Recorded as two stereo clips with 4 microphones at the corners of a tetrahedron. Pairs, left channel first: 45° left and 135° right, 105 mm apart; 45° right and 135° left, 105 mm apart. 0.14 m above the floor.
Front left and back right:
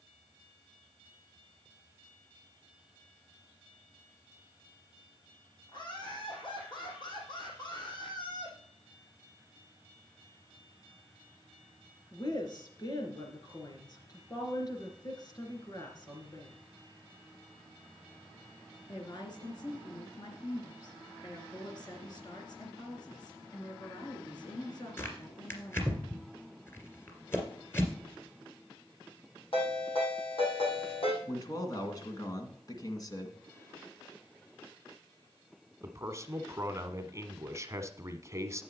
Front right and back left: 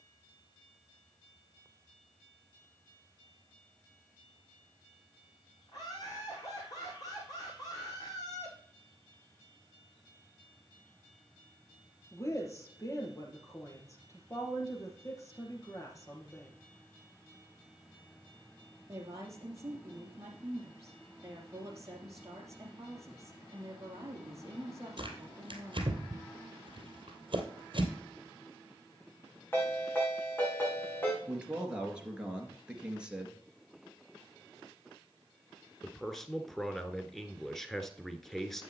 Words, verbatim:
Whiz, spin went the coins, to fall into the thick stubby grass on the bank. They rise and sink beneath my fingers. They are full of sudden starts and pauses, and their variety is inexhaustible and wonderful. When twelve hours were gone, the king said, "The personal pronoun in English has three cases.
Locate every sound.
5.7 s laughter: 5° left, 6.5 m
12.1 s a woman speaking: 5° left, 3 m
18.9 s a woman speaking: 80° left, 3 m
25.0 s tearing paper: 110° left, 2 m
29.5 s a ringtone: 25° left, 5 m
31.2 s a man speaking: 60° left, 2.0 m
35.8 s a man speaking: 130° right, 1.1 m